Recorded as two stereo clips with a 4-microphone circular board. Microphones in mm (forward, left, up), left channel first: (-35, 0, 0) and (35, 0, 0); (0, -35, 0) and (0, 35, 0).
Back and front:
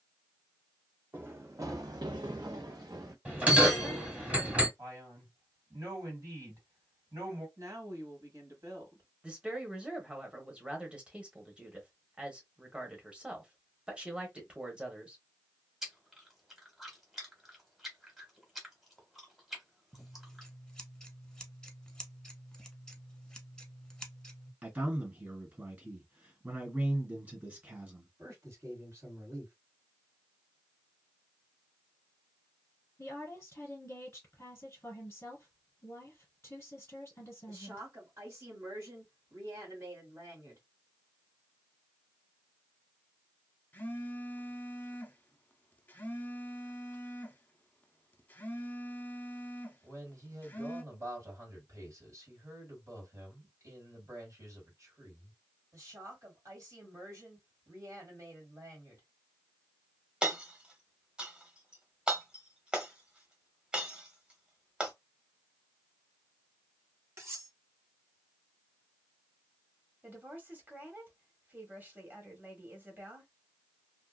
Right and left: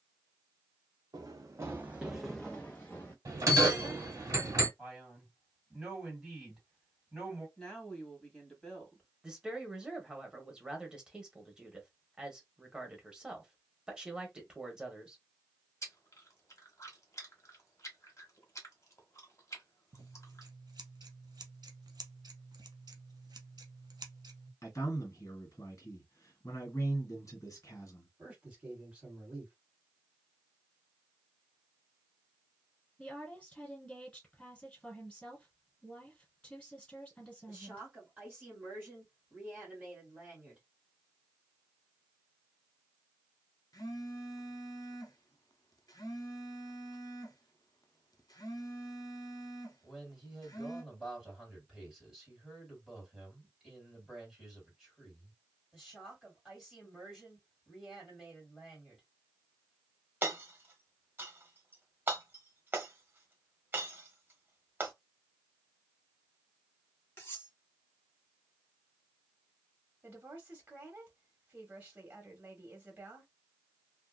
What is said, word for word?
Ion. No, indeed. No more. Now we will begin to build. This very reserve, however, was rather distasteful to Judith, as regarded herself, but she liked it towards others. I found them here, replied he, when I reined into this chasm. First, this gave him some relief. The artist had engaged passage for himself, wife, two sisters, and a servant. The shock of icy immersion reanimated Lanyard. When he had gone about a hundred paces, he heard above him, in the branches of a tree, the shock of icy immersion reanimated Lanyard. The divorce is granted? Feverishly uttered Lady Isabel.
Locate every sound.
1.1 s running footsteps: 60° left, 0.9 m; by 3.1 s 30° right, 1.4 m
3.2 s a bell: 65° left, 1.3 m
4.8 s a man speaking: 10° left, 2 m
7.6 s a woman speaking: 15° right, 1.3 m
9.2 s a woman speaking: 30° left, 0.9 m
15.8 s chewing: 85° right, 1.1 m
19.9 s scissors: 100° left, 0.8 m
24.6 s a man speaking: 65° right, 1.9 m
28.2 s a man speaking: 20° left, 2 m
33.0 s a woman speaking: 150° right, 1.5 m
37.5 s a woman speaking: 25° left, 1.6 m
43.7 s a phone buzzing: 115° right, 0.5 m
49.8 s a man speaking: 5° left, 2 m
55.7 s a woman speaking: 5° left, 2 m
60.2 s hammering: 65° left, 0.8 m
67.2 s cutlery clinking: 45° right, 1.2 m
70.0 s a woman speaking: 40° left, 1.1 m